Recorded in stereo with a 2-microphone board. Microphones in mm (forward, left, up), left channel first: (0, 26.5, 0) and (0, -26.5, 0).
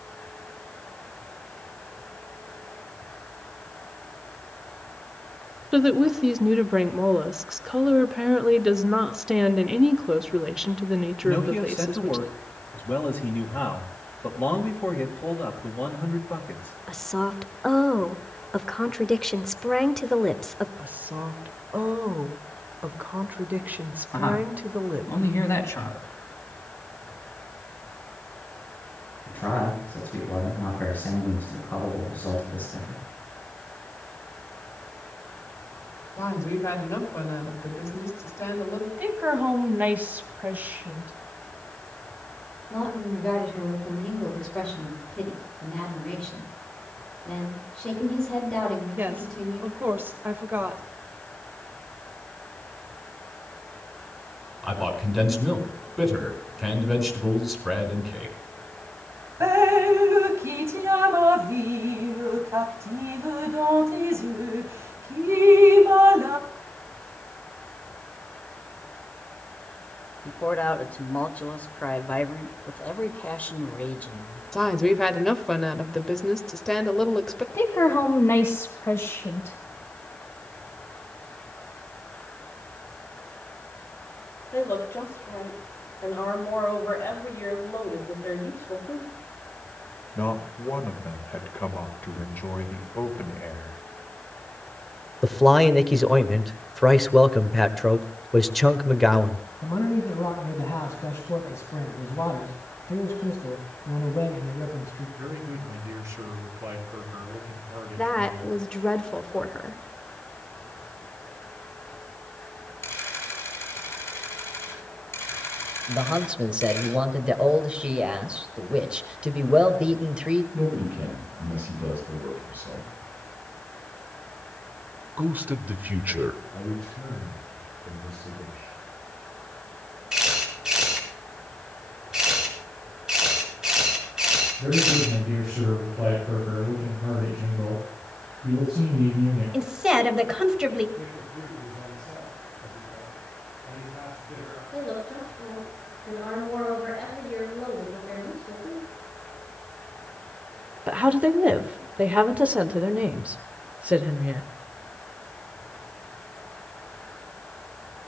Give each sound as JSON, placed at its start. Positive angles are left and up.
{"t": 5.7, "sound": "a woman speaking", "side_deg": -10, "distance_m": 0.8}
{"t": 11.2, "sound": "a man speaking", "side_deg": 30, "distance_m": 1.8}
{"t": 16.9, "sound": "a woman speaking", "side_deg": 5, "distance_m": 0.9}
{"t": 20.8, "sound": "a woman speaking", "side_deg": -35, "distance_m": 1.2}
{"t": 24.1, "sound": "a man speaking", "side_deg": 55, "distance_m": 3.5}
{"t": 29.3, "sound": "a man speaking", "side_deg": 30, "distance_m": 7.5}
{"t": 36.2, "sound": "a woman speaking", "side_deg": 55, "distance_m": 5.0}
{"t": 39.0, "sound": "a woman speaking", "side_deg": -35, "distance_m": 2.5}
{"t": 42.7, "sound": "a woman speaking", "side_deg": 15, "distance_m": 8.0}
{"t": 49.0, "sound": "a woman speaking", "side_deg": -45, "distance_m": 1.8}
{"t": 54.6, "sound": "a man speaking", "side_deg": -5, "distance_m": 5.0}
{"t": 59.4, "sound": "dripping", "side_deg": -60, "distance_m": 1.5}
{"t": 70.2, "sound": "a man speaking", "side_deg": 25, "distance_m": 1.1}
{"t": 74.5, "sound": "a woman speaking", "side_deg": 5, "distance_m": 1.1}
{"t": 77.5, "sound": "a woman speaking", "side_deg": 50, "distance_m": 1.5}
{"t": 84.5, "sound": "a woman speaking", "side_deg": 45, "distance_m": 7.0}
{"t": 90.2, "sound": "a man speaking", "side_deg": 35, "distance_m": 1.7}
{"t": 95.2, "sound": "a man speaking", "side_deg": 0, "distance_m": 1.1}
{"t": 99.6, "sound": "a man speaking", "side_deg": 55, "distance_m": 3.0}
{"t": 105.2, "sound": "a man speaking", "side_deg": -75, "distance_m": 3.5}
{"t": 108.0, "sound": "a woman speaking", "side_deg": 15, "distance_m": 1.1}
{"t": 112.8, "sound": "a camera shutter", "side_deg": 50, "distance_m": 8.5}
{"t": 115.9, "sound": "a man speaking", "side_deg": -20, "distance_m": 1.5}
{"t": 120.5, "sound": "a man speaking", "side_deg": -35, "distance_m": 10.0}
{"t": 125.2, "sound": "a man speaking", "side_deg": -35, "distance_m": 1.1}
{"t": 126.5, "sound": "a man speaking", "side_deg": 10, "distance_m": 6.0}
{"t": 130.1, "sound": "a camera shutter", "side_deg": -15, "distance_m": 4.5}
{"t": 134.6, "sound": "a man speaking", "side_deg": -10, "distance_m": 9.0}
{"t": 139.5, "sound": "a woman speaking", "side_deg": -15, "distance_m": 2.0}
{"t": 140.9, "sound": "a man speaking", "side_deg": 10, "distance_m": 7.5}
{"t": 144.7, "sound": "a woman speaking", "side_deg": 10, "distance_m": 6.0}
{"t": 150.9, "sound": "a woman speaking", "side_deg": -30, "distance_m": 1.0}